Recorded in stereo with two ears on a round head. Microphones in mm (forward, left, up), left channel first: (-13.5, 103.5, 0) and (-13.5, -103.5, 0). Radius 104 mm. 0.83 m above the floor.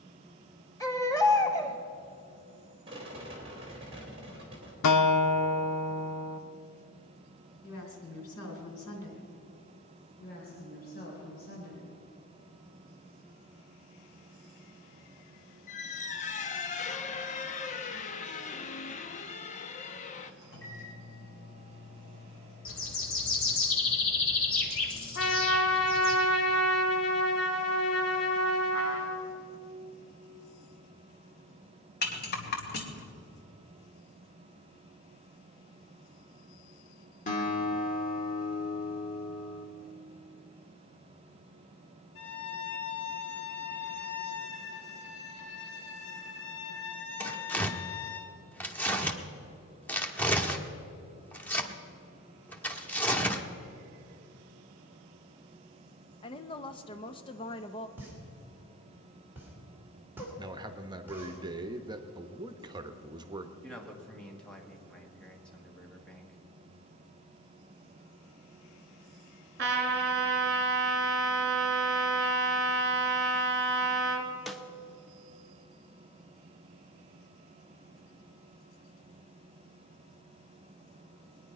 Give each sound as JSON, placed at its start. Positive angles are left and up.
{"t": 0.8, "sound": "a baby crying", "side_deg": 15, "distance_m": 2.0}
{"t": 2.9, "sound": "a rattle", "side_deg": -25, "distance_m": 3.0}
{"t": 4.8, "sound": "a guitar", "side_deg": 80, "distance_m": 0.8}
{"t": 7.6, "sound": "a woman speaking", "side_deg": 70, "distance_m": 4.0}
{"t": 10.2, "sound": "a woman speaking", "side_deg": 40, "distance_m": 3.0}
{"t": 15.7, "sound": "a squeak", "side_deg": 30, "distance_m": 0.7}
{"t": 20.4, "sound": "a microwave", "side_deg": 50, "distance_m": 5.0}
{"t": 22.6, "sound": "a bird", "side_deg": 60, "distance_m": 2.5}
{"t": 25.1, "sound": "a trumpet", "side_deg": 70, "distance_m": 2.5}
{"t": 32.0, "sound": "a rattle", "side_deg": 45, "distance_m": 1.8}
{"t": 37.3, "sound": "a guitar", "side_deg": 30, "distance_m": 1.7}
{"t": 42.1, "sound": "a violin", "side_deg": 55, "distance_m": 3.0}
{"t": 47.2, "sound": "tearing paper", "side_deg": 10, "distance_m": 1.2}
{"t": 56.2, "sound": "a woman speaking", "side_deg": 20, "distance_m": 0.7}
{"t": 58.0, "sound": "a pop", "side_deg": -10, "distance_m": 3.0}
{"t": 60.4, "sound": "a man speaking", "side_deg": -20, "distance_m": 0.9}
{"t": 63.6, "sound": "a man speaking", "side_deg": 5, "distance_m": 1.5}
{"t": 69.6, "sound": "a trumpet", "side_deg": -45, "distance_m": 2.0}
{"t": 74.5, "sound": "a snare drum", "side_deg": 0, "distance_m": 0.9}